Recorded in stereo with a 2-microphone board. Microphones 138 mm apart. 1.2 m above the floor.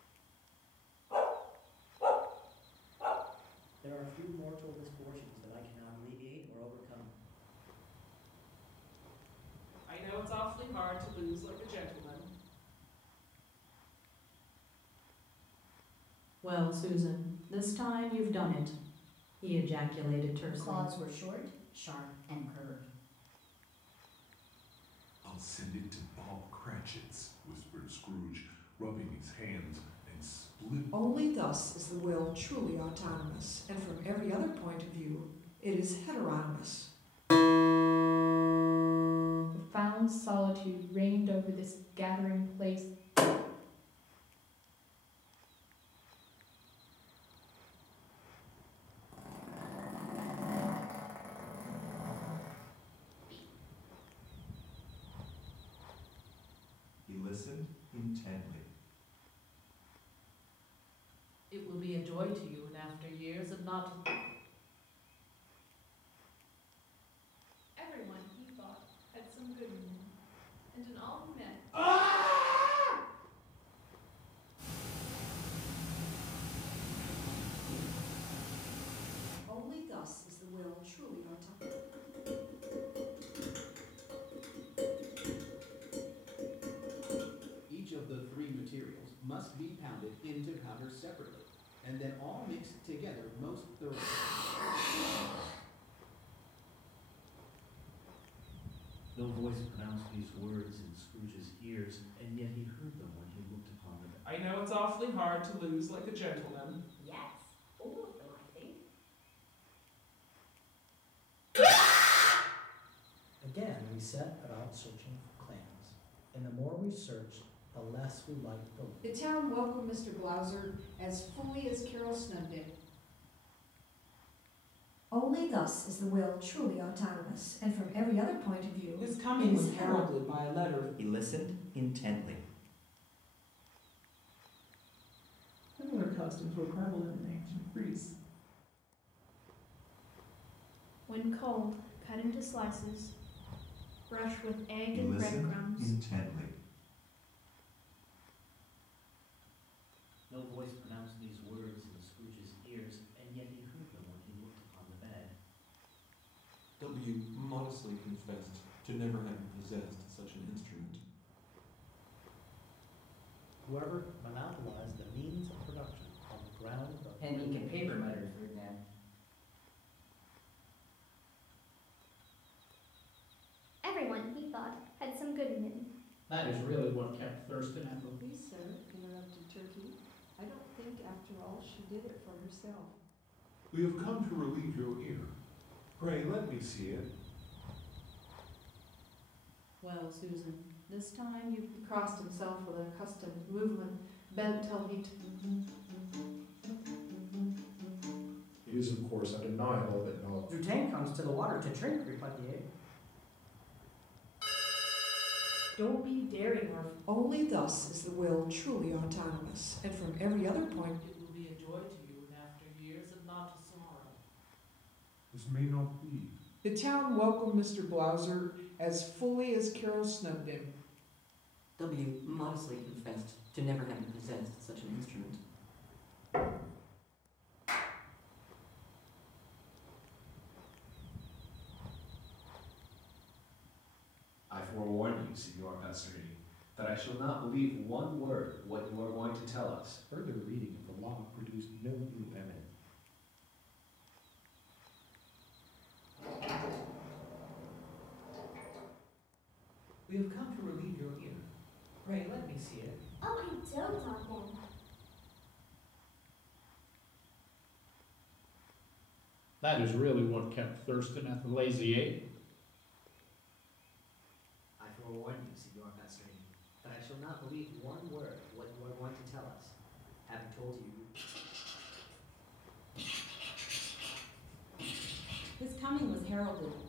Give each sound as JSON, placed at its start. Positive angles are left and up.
{"t": 1.1, "sound": "a dog barking", "side_deg": 30, "distance_m": 1.7}
{"t": 3.8, "sound": "a man speaking", "side_deg": -80, "distance_m": 0.6}
{"t": 9.9, "sound": "a woman speaking", "side_deg": 65, "distance_m": 1.0}
{"t": 16.4, "sound": "a woman speaking", "side_deg": -15, "distance_m": 0.8}
{"t": 20.5, "sound": "a woman speaking", "side_deg": -30, "distance_m": 1.2}
{"t": 25.2, "sound": "a man speaking", "side_deg": 15, "distance_m": 0.8}
{"t": 30.9, "sound": "a woman speaking", "side_deg": -60, "distance_m": 0.7}
{"t": 37.3, "sound": "a guitar", "side_deg": 15, "distance_m": 0.6}
{"t": 39.5, "sound": "a woman speaking", "side_deg": -25, "distance_m": 0.8}
{"t": 43.2, "sound": "a thud", "side_deg": 0, "distance_m": 0.5}
{"t": 49.1, "sound": "a zipper", "side_deg": -15, "distance_m": 0.6}
{"t": 53.3, "sound": "whispering", "side_deg": 10, "distance_m": 1.1}
{"t": 57.1, "sound": "a man speaking", "side_deg": 35, "distance_m": 1.5}
{"t": 61.5, "sound": "a woman speaking", "side_deg": -5, "distance_m": 0.9}
{"t": 64.0, "sound": "a piano", "side_deg": 55, "distance_m": 1.2}
{"t": 67.8, "sound": "a woman speaking", "side_deg": 50, "distance_m": 1.2}
{"t": 71.7, "sound": "a scream", "side_deg": 40, "distance_m": 1.5}
{"t": 74.6, "sound": "ticking", "side_deg": 30, "distance_m": 1.0}
{"t": 79.5, "sound": "a woman speaking", "side_deg": -75, "distance_m": 1.0}
{"t": 81.6, "sound": "dishes clattering", "side_deg": 75, "distance_m": 1.3}
{"t": 87.7, "sound": "a man speaking", "side_deg": 45, "distance_m": 0.7}
{"t": 93.9, "sound": "a hiss", "side_deg": 35, "distance_m": 0.7}
{"t": 99.2, "sound": "a man speaking", "side_deg": 60, "distance_m": 1.3}
{"t": 104.2, "sound": "a woman speaking", "side_deg": -55, "distance_m": 1.3}
{"t": 107.0, "sound": "a woman speaking", "side_deg": -10, "distance_m": 1.0}
{"t": 111.5, "sound": "a scream", "side_deg": 55, "distance_m": 0.6}
{"t": 113.4, "sound": "a man speaking", "side_deg": 20, "distance_m": 0.8}
{"t": 119.0, "sound": "a woman speaking", "side_deg": -65, "distance_m": 0.7}
{"t": 125.1, "sound": "a woman speaking", "side_deg": 10, "distance_m": 1.1}
{"t": 129.0, "sound": "a woman speaking", "side_deg": -30, "distance_m": 0.9}
{"t": 131.0, "sound": "a man speaking", "side_deg": -60, "distance_m": 0.6}
{"t": 135.8, "sound": "a woman speaking", "side_deg": -30, "distance_m": 1.3}
{"t": 141.1, "sound": "a woman speaking", "side_deg": 50, "distance_m": 0.5}
{"t": 144.9, "sound": "a man speaking", "side_deg": 30, "distance_m": 1.6}
{"t": 150.3, "sound": "a man speaking", "side_deg": -45, "distance_m": 0.8}
{"t": 156.8, "sound": "a man speaking", "side_deg": 40, "distance_m": 0.7}
{"t": 163.7, "sound": "a man speaking", "side_deg": 65, "distance_m": 0.5}
{"t": 167.2, "sound": "a man speaking", "side_deg": 30, "distance_m": 0.8}
{"t": 173.8, "sound": "a woman speaking", "side_deg": -10, "distance_m": 0.5}
{"t": 176.3, "sound": "a man speaking", "side_deg": 35, "distance_m": 1.5}
{"t": 178.2, "sound": "a woman speaking", "side_deg": -30, "distance_m": 0.6}
{"t": 183.7, "sound": "a man speaking", "side_deg": 60, "distance_m": 1.3}
{"t": 189.8, "sound": "a woman speaking", "side_deg": -85, "distance_m": 0.5}
{"t": 191.7, "sound": "a woman speaking", "side_deg": -35, "distance_m": 0.8}
{"t": 195.2, "sound": "a guitar", "side_deg": -30, "distance_m": 1.3}
{"t": 198.7, "sound": "a man speaking", "side_deg": 65, "distance_m": 1.0}
{"t": 200.5, "sound": "a man speaking", "side_deg": -20, "distance_m": 0.7}
{"t": 204.4, "sound": "a ringtone", "side_deg": 30, "distance_m": 1.6}
{"t": 205.8, "sound": "a woman speaking", "side_deg": 40, "distance_m": 0.8}
{"t": 207.1, "sound": "a woman speaking", "side_deg": -65, "distance_m": 0.5}
{"t": 211.0, "sound": "a woman speaking", "side_deg": 50, "distance_m": 0.8}
{"t": 215.3, "sound": "a man speaking", "side_deg": 0, "distance_m": 0.9}
{"t": 216.6, "sound": "a woman speaking", "side_deg": -55, "distance_m": 0.5}
{"t": 221.8, "sound": "a man speaking", "side_deg": 5, "distance_m": 0.8}
{"t": 226.3, "sound": "knocking", "side_deg": -65, "distance_m": 0.8}
{"t": 227.7, "sound": "a clap", "side_deg": 75, "distance_m": 0.9}
{"t": 234.5, "sound": "a man speaking", "side_deg": 35, "distance_m": 1.5}
{"t": 240.1, "sound": "a man speaking", "side_deg": -85, "distance_m": 0.5}
{"t": 246.2, "sound": "a sliding door", "side_deg": 30, "distance_m": 1.7}
{"t": 250.1, "sound": "a man speaking", "side_deg": 75, "distance_m": 1.1}
{"t": 253.2, "sound": "a woman speaking", "side_deg": 45, "distance_m": 1.3}
{"t": 259.6, "sound": "a man speaking", "side_deg": 60, "distance_m": 0.6}
{"t": 264.8, "sound": "a man speaking", "side_deg": 30, "distance_m": 0.9}
{"t": 271.1, "sound": "writing", "side_deg": 55, "distance_m": 1.4}
{"t": 275.6, "sound": "a woman speaking", "side_deg": -35, "distance_m": 0.6}